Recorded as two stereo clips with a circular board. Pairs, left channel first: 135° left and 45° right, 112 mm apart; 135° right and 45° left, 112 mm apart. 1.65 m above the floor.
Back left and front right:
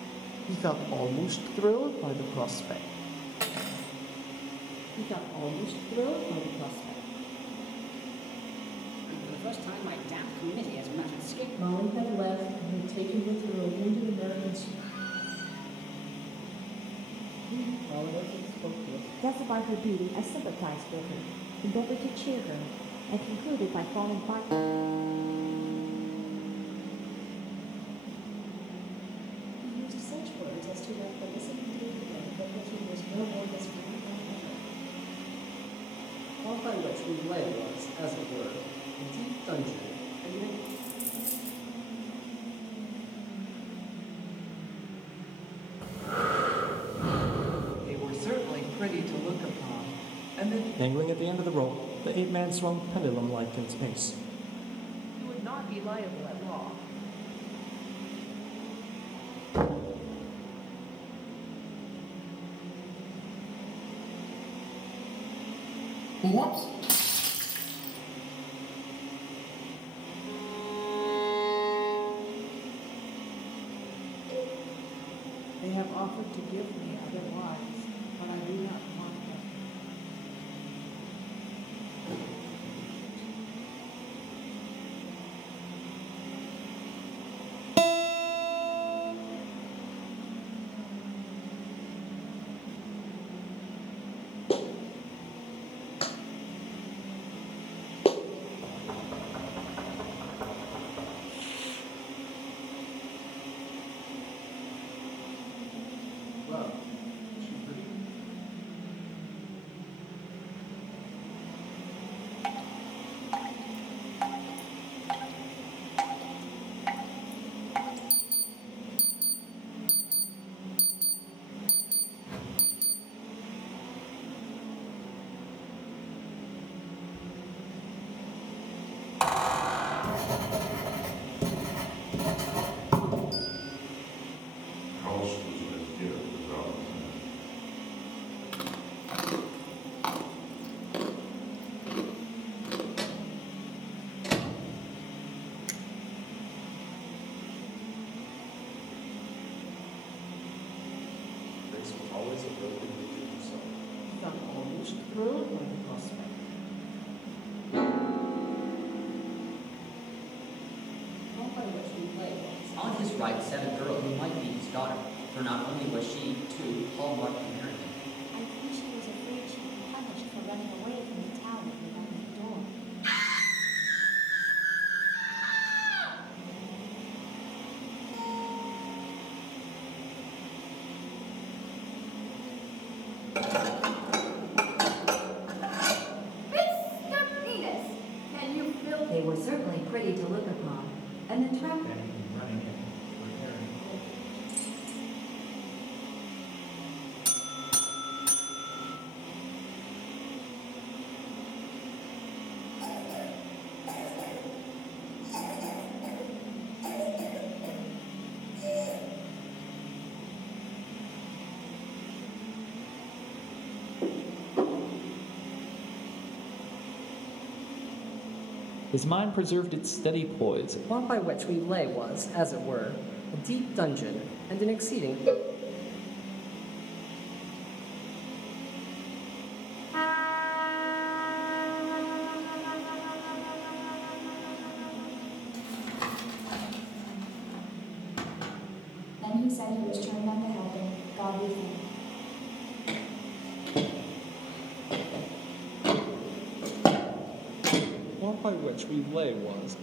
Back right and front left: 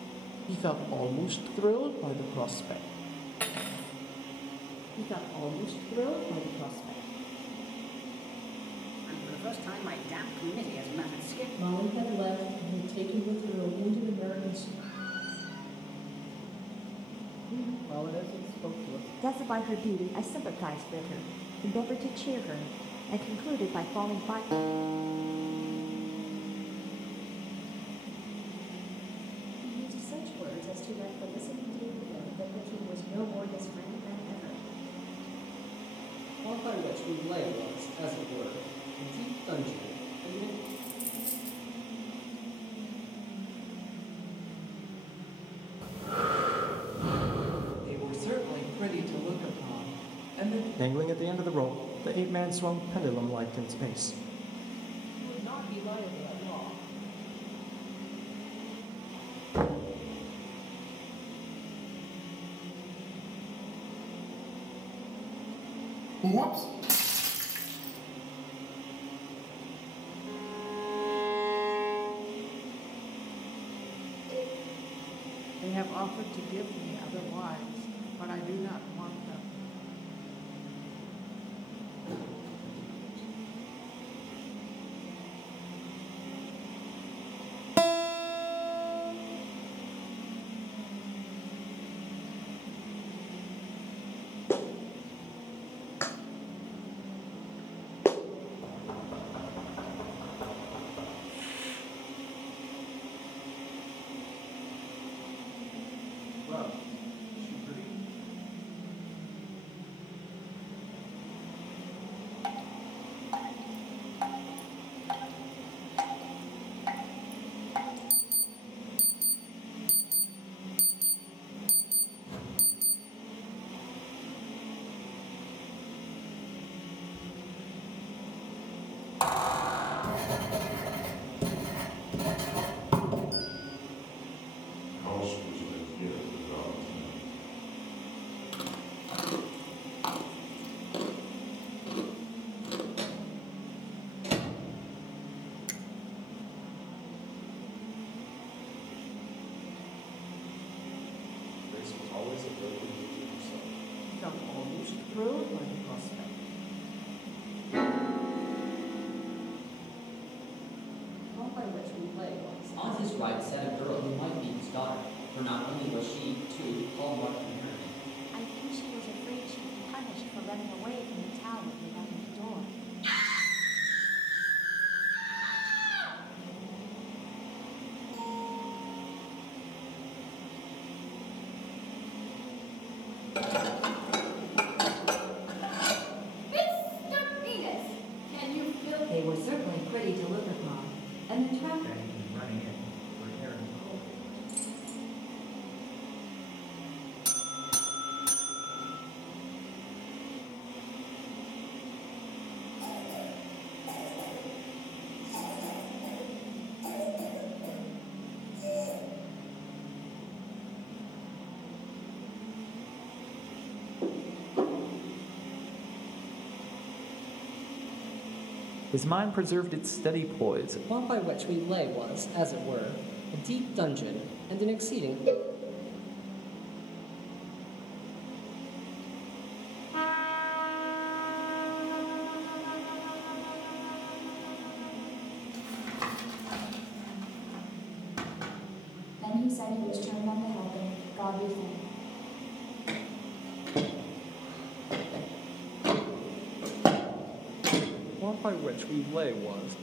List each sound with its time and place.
0.5 s a woman speaking: 170° right, 0.8 m
3.4 s cutlery clinking: 75° right, 1.0 m
5.0 s a woman speaking: 175° left, 1.0 m
9.1 s a man speaking: 25° right, 1.8 m
11.6 s a woman speaking: 15° left, 4.5 m
14.8 s a squeak: 70° left, 7.5 m
17.5 s a man speaking: 60° right, 1.0 m
19.2 s a woman speaking: 40° right, 0.6 m
24.5 s a guitar: 5° right, 0.8 m
29.6 s a woman speaking: 25° right, 2.5 m
36.4 s a man speaking: 20° left, 4 m
40.6 s a dropped coin: 165° right, 1.9 m
45.8 s breathing: 65° left, 6 m
47.8 s a woman speaking: 35° left, 3 m
50.8 s a man speaking: 5° right, 0.7 m
55.2 s a woman speaking: 120° right, 1.3 m
59.5 s knocking: 5° right, 1.0 m
66.2 s breaking glass: 95° left, 1.3 m
70.3 s a violin: 100° left, 0.9 m
74.3 s a cowbell: 90° left, 5.5 m
75.6 s a woman speaking: 145° left, 1.3 m
82.0 s a thud: 25° left, 4 m
87.8 s a guitar: 25° right, 0.9 m
94.5 s a clap: 160° left, 0.6 m
98.6 s knocking: 110° right, 4 m
101.3 s a hiss: 110° left, 3 m
106.5 s a man speaking: 100° left, 6 m
112.4 s dripping: 35° left, 1.2 m
118.1 s an alarm: 35° left, 1.3 m
122.2 s a whoosh: 145° right, 1.4 m
127.2 s a squeak: 145° right, 1.7 m
129.5 s writing: 15° left, 3.5 m
133.3 s a bell: 110° left, 6 m
134.9 s a man speaking: 150° right, 6.5 m
138.5 s chewing: 150° right, 1.0 m
143.0 s a microwave: 50° left, 1.3 m
145.7 s a finger snap: 5° left, 0.7 m
151.7 s a man speaking: 10° left, 5.5 m
154.1 s a woman speaking: 160° left, 2 m
157.7 s a piano: 140° left, 1.4 m
161.3 s a man speaking: 105° left, 5.5 m
162.8 s a man speaking: 135° right, 4.5 m
168.3 s a man speaking: 55° right, 1.4 m
173.0 s a scream: 75° left, 5 m
178.1 s a guitar: 80° left, 2 m
183.3 s dishes clattering: 100° right, 1.8 m
186.5 s a shout: 110° right, 4.5 m
189.1 s a woman speaking: 15° left, 2.5 m
191.8 s a man speaking: 105° left, 3.5 m
194.5 s keys jangling: 160° right, 2.5 m
197.2 s a buzzer: straight ahead, 5.5 m
202.8 s a cough: 140° right, 4.5 m
214.0 s dishes clattering: 20° left, 5 m
218.9 s a man speaking: 115° left, 0.6 m
220.9 s a man speaking: 65° left, 1.0 m
225.3 s a cowbell: 35° left, 0.9 m
229.9 s a trumpet: 165° right, 0.7 m
235.5 s tapping: 95° left, 2.5 m
239.2 s a woman speaking: 175° left, 3 m
242.9 s footsteps: 100° left, 6 m; by 247.9 s 85° left, 3.5 m
248.2 s a man speaking: 30° right, 0.7 m